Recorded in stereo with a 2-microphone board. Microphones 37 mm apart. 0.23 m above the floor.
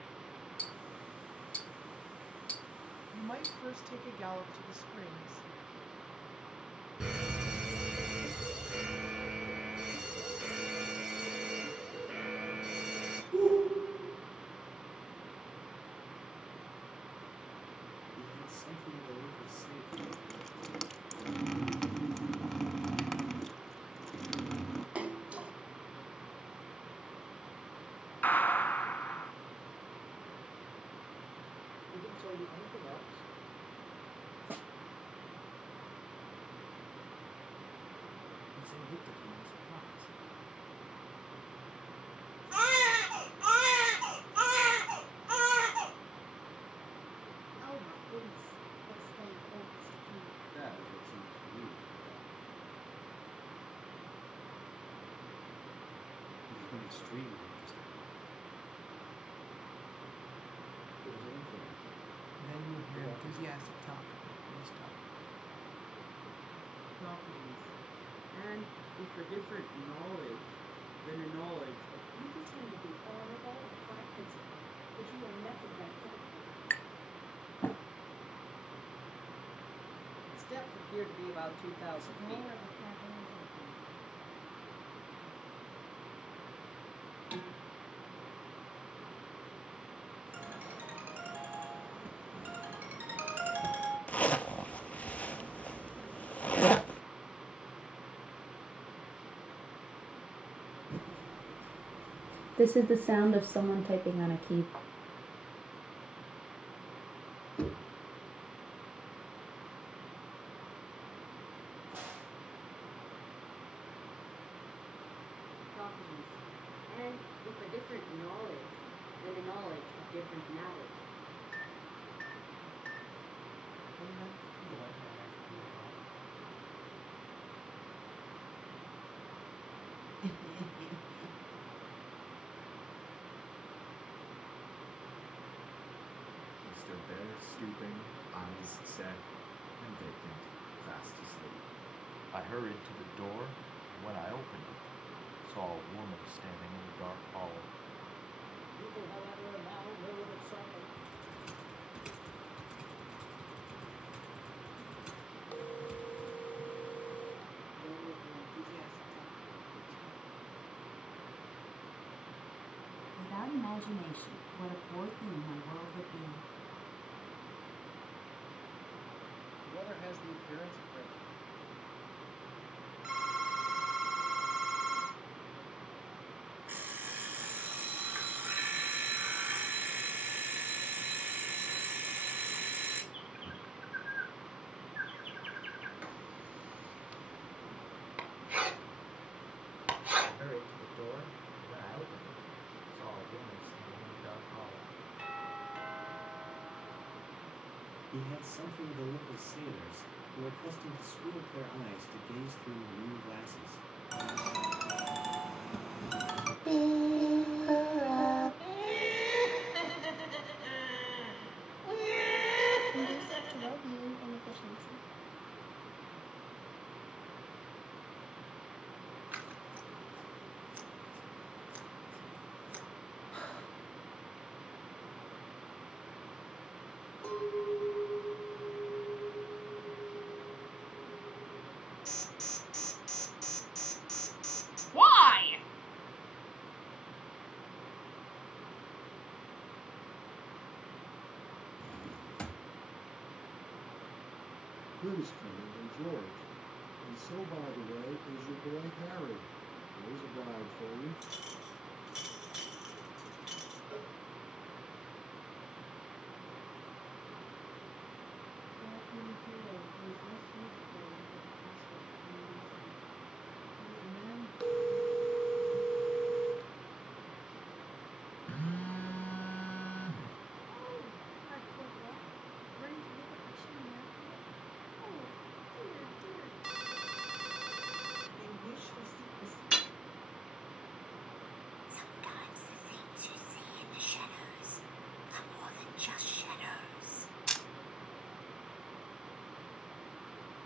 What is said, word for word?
You might first take a gallop to the springs. Extremely interesting. Then you would hear enthusiastic talk about restart properties, and if a different knowledge than a knowledge of you pretend to be honorable and high principle, but you are method right to the point. The steps appear to be about two thousand feet. More of a capital open. This is the sound of someone typing on a key. Properties, and with a different knowledge than a knowledge of different matters. What did that feel like that after your dog? Mister Bear stooping, eyes set and vacant, fast asleep. I hurried to the door, and when I opened it, saw a woman standing in the dark hall. People, however, now know that some may... Then you would hear enthusiastic talk about restart. Without imagination, what a poor thing my world would be. The weather has the appearance of breaking. I hurried to the door, and when I opened it, saw a woman standing in the dark hall. He had something of the look of sailors who are accustomed to screw up their eyes to gaze through new glasses. Conducive to well-being and efficiency. Who's coming? I'm George. And so, by the way, is your boy Harry. Here's a bride for you. The arcane hero who is less useful and has passed out with no reason. He is a man. Oh, cried poor Gluck, running to look up the chimney after him. Oh, dear, dear. They wish for secrecy. Sometimes the things you see in the shadows are more than just shadows.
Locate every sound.
0.6 s ticking: 30° left (ahead or behind), 2 m
3.1 s a woman speaking: 25° right (ahead or behind), 1.7 m
7.0 s a fire alarm: 20° right (ahead or behind), 5 m
13.3 s a shout: 40° right (ahead or behind), 4.5 m
18.2 s a man speaking: 10° left (ahead or behind), 3 m
19.9 s dripping: 10° left (ahead or behind), 0.6 m
24.9 s a splash: 35° right (ahead or behind), 0.8 m
28.2 s a gunshot: 55° left (ahead or behind), 0.7 m
31.9 s a man speaking: 45° right (ahead or behind), 6 m
34.5 s a snare drum: 65° right (ahead or behind), 2.5 m
38.6 s a man speaking: 40° right (ahead or behind), 1.9 m
42.5 s a baby crying: 35° right (ahead or behind), 4 m
47.6 s a woman speaking: 60° right (ahead or behind), 3.5 m
50.5 s a man speaking: 20° left (ahead or behind), 1.4 m
56.5 s a man speaking: 10° left (ahead or behind), 2.5 m
61.0 s a man speaking: 15° left (ahead or behind), 3.5 m
62.4 s a man speaking: 30° right (ahead or behind), 1.3 m
67.0 s a man speaking: 10° right (ahead or behind), 2.5 m
72.1 s a woman speaking: 50° right (ahead or behind), 6 m
76.7 s tapping: 75° left (ahead or behind), 1.0 m
80.3 s a man speaking: 5° right (ahead or behind), 3 m
82.1 s a woman speaking: 25° right (ahead or behind), 1.4 m
87.3 s dishes clattering: 50° right (ahead or behind), 4.5 m
90.3 s a ringtone: 60° right (ahead or behind), 2.5 m
94.1 s a zipper: 40° left (ahead or behind), 0.8 m
100.9 s typing on a keyboard: 80° right, 1.6 m
104.7 s a thud: 50° right (ahead or behind), 4.5 m
107.6 s knocking: 25° left (ahead or behind), 2 m
111.9 s a crack: 55° right (ahead or behind), 3 m
115.8 s a man speaking: 40° right (ahead or behind), 3.5 m
121.5 s a microwave: 30° left (ahead or behind), 1.0 m
124.0 s a man speaking: 10° right (ahead or behind), 1.6 m
130.2 s laughter: 30° right (ahead or behind), 3 m
136.7 s a man speaking: 50° right (ahead or behind), 2.5 m
142.3 s a man speaking: 35° right (ahead or behind), 1.2 m
148.8 s a man speaking: 50° right (ahead or behind), 5 m
151.0 s typing on a keyboard: 25° right (ahead or behind), 5 m
155.5 s a phone ringing: 55° left (ahead or behind), 0.9 m
157.8 s a man speaking: 40° right (ahead or behind), 5.5 m
163.2 s a woman speaking: 45° left (ahead or behind), 2.0 m
169.7 s a man speaking: 20° left (ahead or behind), 0.9 m
173.0 s a phone ringing: 20° right (ahead or behind), 3 m
176.7 s an alarm clock: 70° right (ahead or behind), 2 m
183.1 s a bird: 40° right (ahead or behind), 3 m
186.0 s writing: 45° right (ahead or behind), 1.8 m
190.2 s a man speaking: 60° right (ahead or behind), 2.5 m
195.2 s a doorbell: 30° right (ahead or behind), 5.5 m
198.1 s a man speaking: 55° right (ahead or behind), 4 m
204.1 s a ringtone: 5° right (ahead or behind), 1.6 m
206.7 s singing: 20° left (ahead or behind), 1.0 m
208.6 s laughter: 10° left (ahead or behind), 1.4 m
212.9 s a woman speaking: 25° right (ahead or behind), 1.7 m
219.3 s scissors: 55° right (ahead or behind), 3 m
223.3 s breathing: 25° left (ahead or behind), 3 m
227.2 s a clink: 30° left (ahead or behind), 3.5 m
232.1 s an alarm: 10° left (ahead or behind), 3 m
234.9 s a shout: 50° left (ahead or behind), 1.8 m
241.8 s a drawer: 20° left (ahead or behind), 1.6 m
245.0 s a man speaking: centre (ahead or behind), 3 m
251.2 s a clink: 15° right (ahead or behind), 2 m
253.9 s a cowbell: 45° right (ahead or behind), 2.0 m
258.8 s a woman speaking: 55° right (ahead or behind), 4 m
264.6 s a phone ringing: 20° left (ahead or behind), 1.6 m
268.5 s a phone buzzing: 45° left (ahead or behind), 2.5 m
270.7 s a woman speaking: 15° right (ahead or behind), 1.8 m
276.6 s a ringtone: 15° right (ahead or behind), 0.5 m
278.4 s a woman speaking: 45° right (ahead or behind), 6 m
279.7 s hammering: 20° right (ahead or behind), 1.1 m
281.9 s whispering: 40° right (ahead or behind), 1.4 m
287.5 s a camera shutter: 10° left (ahead or behind), 1.1 m